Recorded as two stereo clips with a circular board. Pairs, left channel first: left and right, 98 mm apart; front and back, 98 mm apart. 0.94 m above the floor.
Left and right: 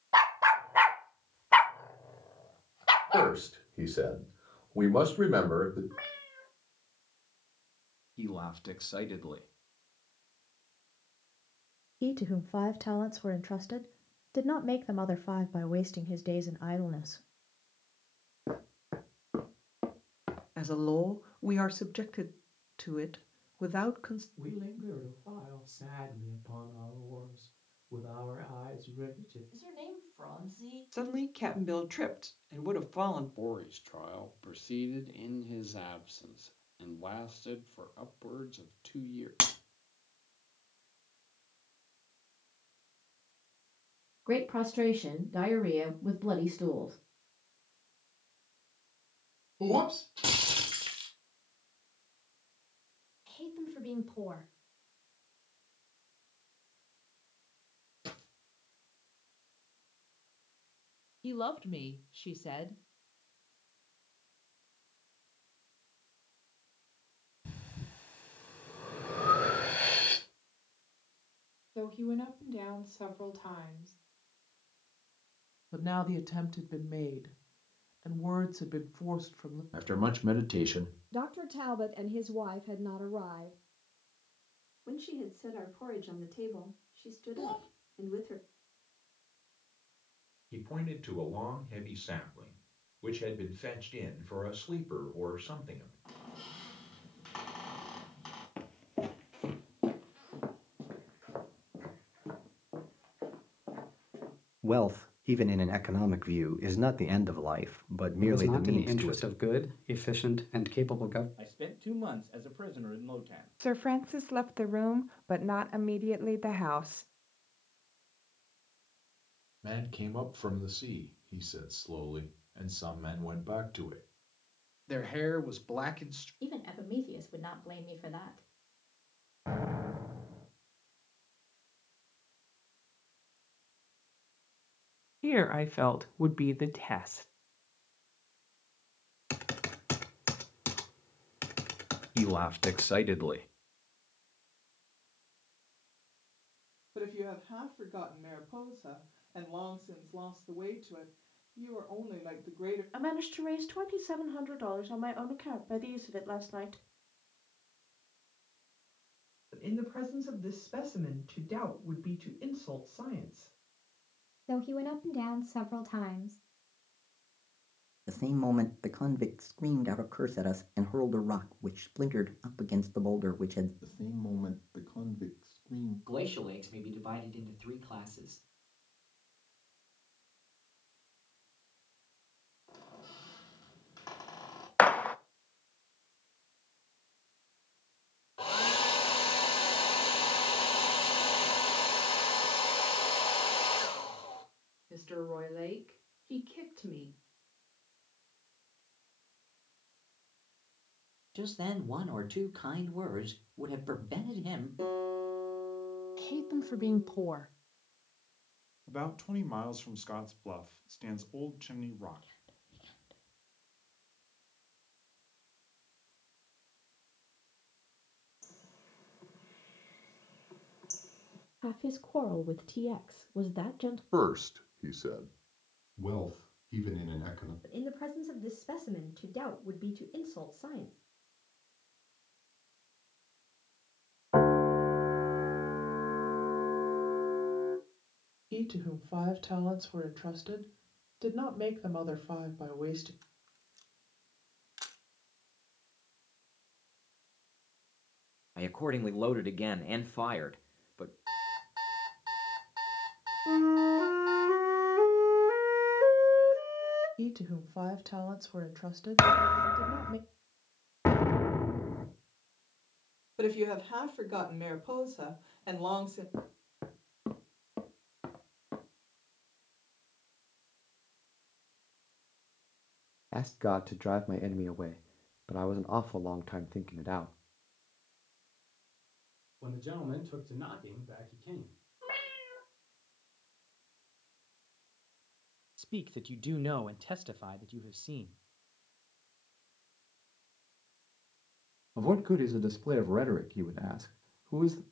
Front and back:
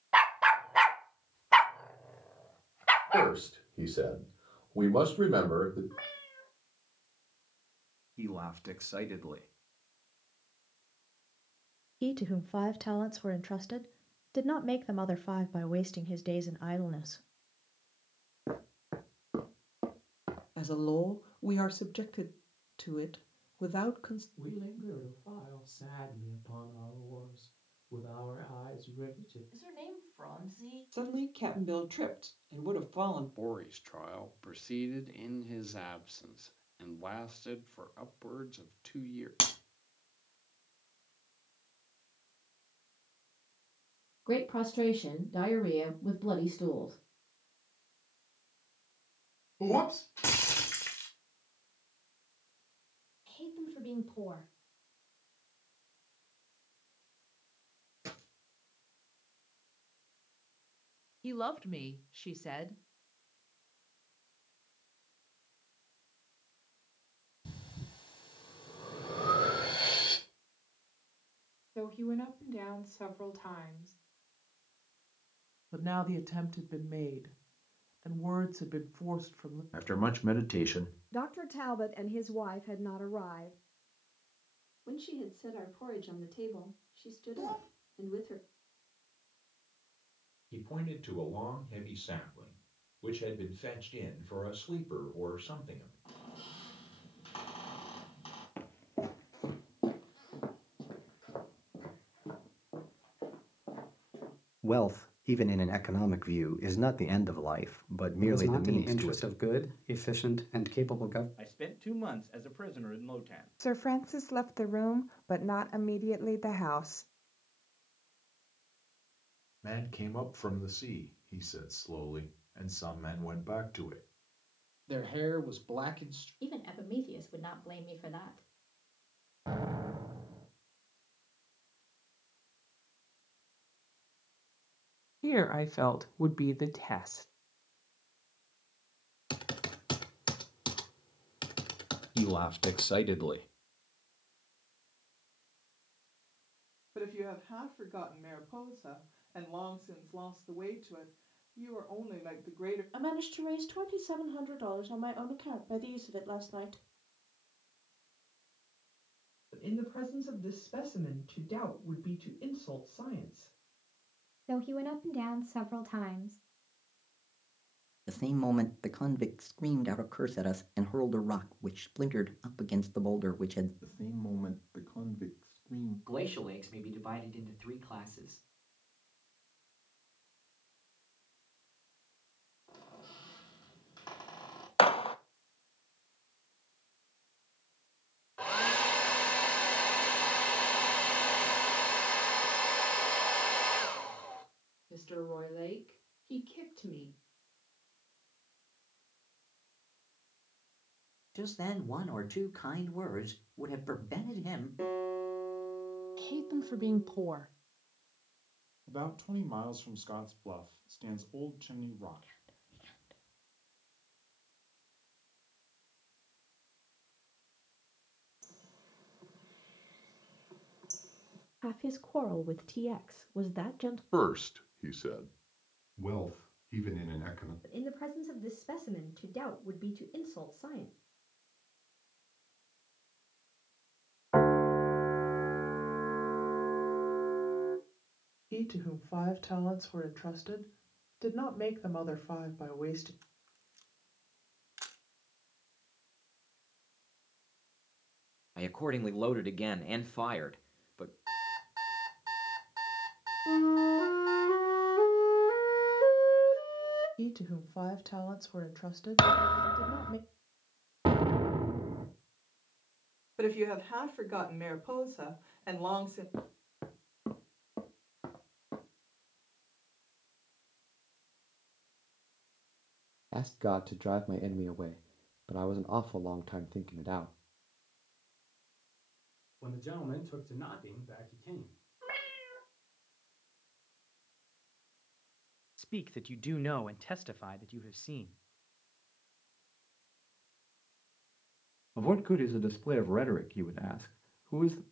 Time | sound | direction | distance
0.1 | a dog barking | 105° right | 0.8 m
3.1 | a man speaking | 150° right | 4.5 m
5.9 | a cat meowing | 40° right | 1.6 m
8.2 | a man speaking | 120° left | 1.1 m
12.0 | a woman speaking | 80° left | 0.6 m
18.5 | footsteps | 125° right | 1.9 m
20.6 | a woman speaking | 15° left | 1.1 m
24.4 | a woman speaking | 25° right | 3 m
29.5 | a woman speaking | 105° right | 5.5 m
30.9 | a woman speaking | straight behind | 1.8 m
33.4 | a man speaking | 85° left | 1.2 m
39.4 | breaking glass | 15° right | 2.5 m
44.3 | a woman speaking | 25° right | 1.6 m
49.6 | breaking glass | 65° right | 1.7 m
53.3 | a woman speaking | 5° left | 3.5 m
58.0 | a dropped coin | 120° right | 2.5 m
61.2 | a woman speaking | 85° left | 0.8 m
67.5 | breathing | 20° left | 1.4 m
71.8 | a woman speaking | 60° left | 2.5 m
75.7 | a woman speaking | 130° left | 1.2 m
79.7 | a man speaking | 65° right | 1.0 m
81.1 | a woman speaking | 65° right | 0.7 m
84.9 | a woman speaking | 30° left | 3.5 m
87.4 | a child speaking | 120° left | 1.0 m
90.5 | a man speaking | 10° left | 4 m
96.0 | a squeak | 5° left | 4 m
98.6 | footsteps | 35° left | 0.9 m
104.6 | a man speaking | 45° right | 0.7 m
108.2 | a man speaking | 35° left | 0.9 m
111.4 | a man speaking | 80° right | 1.4 m
113.6 | a woman speaking | 30° right | 0.6 m
119.6 | a man speaking | 60° right | 1.9 m
124.9 | a man speaking | 175° left | 1.5 m
126.4 | a woman speaking | 40° left | 2.5 m
129.5 | an explosion | 140° right | 1.3 m
135.2 | a woman speaking | 30° left | 0.7 m
139.3 | typing on a keyboard | 25° left | 1.0 m
142.2 | a man speaking | 20° left | 0.7 m
146.9 | a woman speaking | 110° right | 1.7 m
152.9 | a woman speaking | 160° right | 2.5 m
159.5 | a woman speaking | straight ahead | 3.5 m
164.5 | a woman speaking | 115° left | 1.0 m
168.1 | a man speaking | 90° right | 1.0 m
173.8 | a man speaking | 65° left | 1.5 m
176.1 | a man speaking | 105° right | 5.5 m
182.7 | a squeak | 40° left | 1.5 m
184.8 | a gunshot | 15° left | 0.6 m
188.4 | a hair dryer | 75° left | 1.4 m
194.9 | a woman speaking | 15° right | 4 m
201.3 | a man speaking | 55° right | 1.8 m
204.8 | a guitar | 110° right | 3 m
206.2 | a woman speaking | 140° left | 0.7 m
208.9 | a man speaking | 170° left | 1.4 m
212.2 | whispering | 65° left | 1.7 m
218.4 | a bird | 145° left | 0.9 m
221.6 | a woman speaking | 80° left | 0.7 m
224.1 | a man speaking | 75° right | 0.8 m
226.0 | a man speaking | 65° left | 3 m
227.6 | a woman speaking | 45° left | 1.4 m
234.3 | a piano | 75° right | 4 m
238.5 | a woman speaking | 65° right | 2.5 m
243.2 | a camera shutter | 130° right | 1.1 m
248.6 | a man speaking | 60° left | 0.6 m
251.3 | an alarm clock | 130° right | 1.2 m
253.5 | a flute | 30° right | 1.0 m
257.2 | a woman speaking | 45° right | 1.3 m
259.2 | a thud | 30° left | 0.6 m
261.1 | an explosion | 155° left | 1.3 m
263.4 | a woman speaking | 110° right | 2.5 m
266.3 | footsteps | 90° right | 1.1 m
273.3 | a man speaking | 160° left | 0.5 m
279.6 | a man speaking | 55° right | 3 m
282.0 | a cat meowing | 115° right | 4.5 m
285.8 | a man speaking | 75° right | 0.5 m
292.0 | a man speaking | 70° right | 1.0 m